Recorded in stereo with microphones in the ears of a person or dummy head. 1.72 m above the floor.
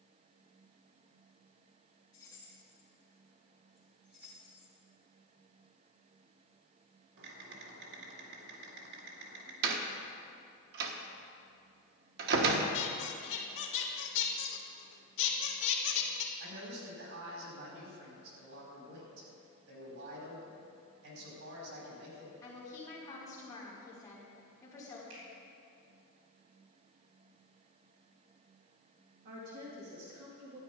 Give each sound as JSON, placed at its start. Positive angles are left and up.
{"t": 2.1, "sound": "keys jangling", "side_deg": 20, "distance_m": 2.5}
{"t": 7.2, "sound": "typing on a keyboard", "side_deg": -65, "distance_m": 2.0}
{"t": 9.6, "sound": "a door slam", "side_deg": -60, "distance_m": 1.2}
{"t": 12.7, "sound": "a squeak", "side_deg": 65, "distance_m": 1.7}
{"t": 16.4, "sound": "a man speaking", "side_deg": -85, "distance_m": 4.5}
{"t": 22.4, "sound": "a woman speaking", "side_deg": 15, "distance_m": 4.0}
{"t": 25.1, "sound": "a finger snap", "side_deg": -65, "distance_m": 4.0}
{"t": 29.2, "sound": "a woman speaking", "side_deg": -45, "distance_m": 2.0}